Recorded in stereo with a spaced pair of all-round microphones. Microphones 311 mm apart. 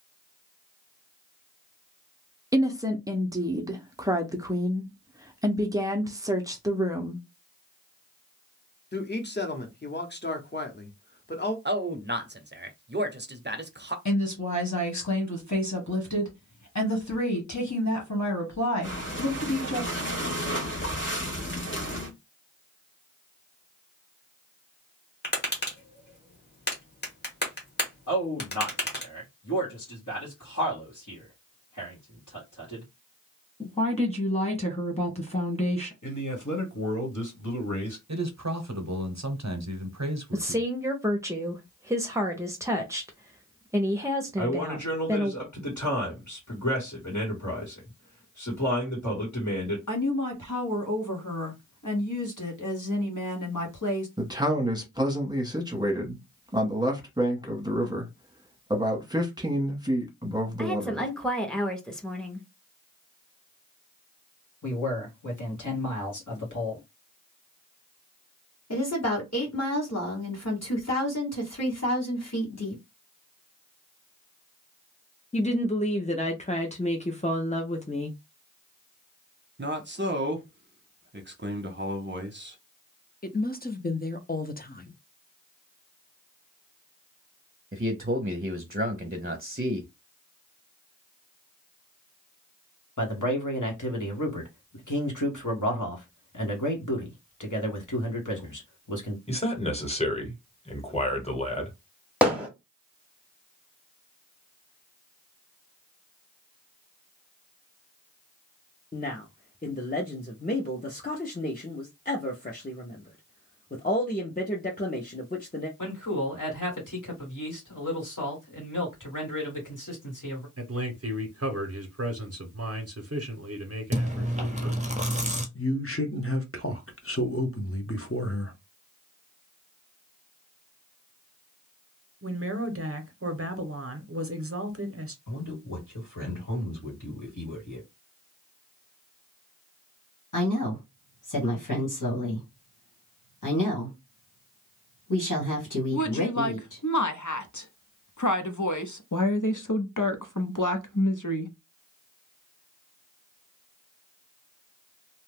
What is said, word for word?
"Innocent, indeed!" cried the queen, and began to search the room. Through each settlement he walked Star quietly, but oh... Oh, nonsense, Eric. You're just as bad as Car- In this wise I exclaimed with face uplifted, and the three, taking that for my reply, looked at each other. Oh, nonsense, Eric. You're just as bad as Carlos here, Harrington tut-tutted. Why did you lie to her about the foundation? In the athletic world, this little race... It is profitable and sometimes even praiseworthy. Seeing your virtue, his heart is touched, and he has no I doubt... I want a journal that is up to the times, progressive and enterprising, supplying the public demanded... I knew my power over her, and used it as any man in my place. The town is pleasantly situated on the left bank of the river, about fifteen feet above the I had level. Some unquiet hours this morning. We were within ten miles of the pole. It is about eight miles long and from two thousand to three thousand feet deep. You didn't believe that I tried to make you fall in love with me. Not so, exclaimed a hollow voice. It must have been there all the time. If he had told me that he was drunk and did not see... By the bravery and activity of Rupert, the king's troops were brought off, and a great booty, together with two hundred prisoners, was con- Is that necessary? Inquired the lad. Now, in the legends of Mabel, the Scottish nation was ever freshly remembered, with all the embittered declamation of which the... Ne- when cool, add half a teacup of yeast, a little salt, and milk to render it of the consistency of... At length he recovered his presence of mind sufficiently to make an effort. You shouldn't have talked so openly before her. When Merodach, or Babylon, was exalted as... I wonder what your friend Holmes would do if he were here. I know, said my friend slowly. I know. We shall have to eat Would red you like meat. My hat? Cried a voice. Why are they so dark from black misery?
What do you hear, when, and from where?
2.5 s a woman speaking: 10° right (ahead or behind), 0.5 m
8.9 s a man speaking: 35° left (ahead or behind), 0.8 m
11.7 s a man speaking: 35° right (ahead or behind), 0.6 m
14.1 s a woman speaking: 60° left (ahead or behind), 1.3 m
18.8 s breathing: 40° left (ahead or behind), 1.1 m
25.2 s tapping: 35° left (ahead or behind), 1.1 m
28.1 s a man speaking: 70° left (ahead or behind), 1.5 m
33.6 s a woman speaking: 20° left (ahead or behind), 1.2 m
36.0 s a man speaking: 75° left (ahead or behind), 1.2 m
38.1 s a man speaking: 60° right (ahead or behind), 0.8 m
40.3 s a woman speaking: 10° right (ahead or behind), 0.5 m
44.4 s a man speaking: 65° left (ahead or behind), 1.7 m
49.9 s a woman speaking: 70° left (ahead or behind), 1.2 m
54.2 s a man speaking: 15° right (ahead or behind), 0.9 m
60.6 s a woman speaking: centre (ahead or behind), 0.6 m
64.6 s a man speaking: 70° left (ahead or behind), 1.2 m
68.7 s a woman speaking: 55° left (ahead or behind), 1.4 m
75.3 s a woman speaking: 20° left (ahead or behind), 0.5 m
79.6 s a man speaking: 35° right (ahead or behind), 0.8 m
83.2 s a woman speaking: 30° left (ahead or behind), 0.5 m
87.7 s a man speaking: 30° right (ahead or behind), 0.5 m
93.0 s a man speaking: 75° left (ahead or behind), 1.2 m
99.3 s a man speaking: 20° left (ahead or behind), 1.0 m
102.2 s hammering: 5° right (ahead or behind), 1.2 m
108.9 s a man speaking: 30° left (ahead or behind), 0.5 m
115.8 s a man speaking: 75° left (ahead or behind), 1.7 m
120.6 s a man speaking: 50° right (ahead or behind), 0.7 m
123.9 s chewing: 25° right (ahead or behind), 0.6 m
125.5 s a man speaking: 45° left (ahead or behind), 0.7 m
132.2 s a woman speaking: 45° right (ahead or behind), 0.7 m
135.3 s a man speaking: 70° left (ahead or behind), 1.9 m
140.3 s a woman speaking: 80° left, 1.4 m
145.9 s a woman speaking: 65° left (ahead or behind), 0.6 m
149.1 s a woman speaking: 75° left (ahead or behind), 0.6 m